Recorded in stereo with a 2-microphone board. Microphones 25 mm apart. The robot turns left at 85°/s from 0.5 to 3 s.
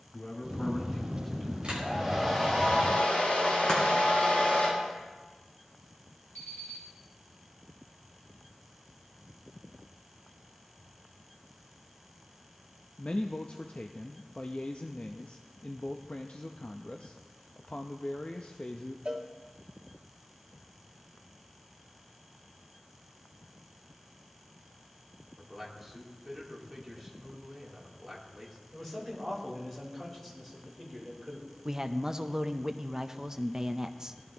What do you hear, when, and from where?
0.1 s a man speaking: 80° left, 3 m; by 1.5 s 10° right, 3 m
1.6 s a hair dryer: 130° right, 4.5 m; by 4.7 s 115° left, 4.5 m
3.7 s chopping: 35° left (ahead or behind), 4 m
6.3 s an alarm clock: 80° left, 5 m
13.0 s a man speaking: 50° left (ahead or behind), 0.6 m
19.1 s a cowbell: 40° right (ahead or behind), 2 m
25.4 s a man speaking: centre (ahead or behind), 3 m
28.7 s a man speaking: 10° left (ahead or behind), 3.5 m
31.6 s a man speaking: 20° right (ahead or behind), 0.6 m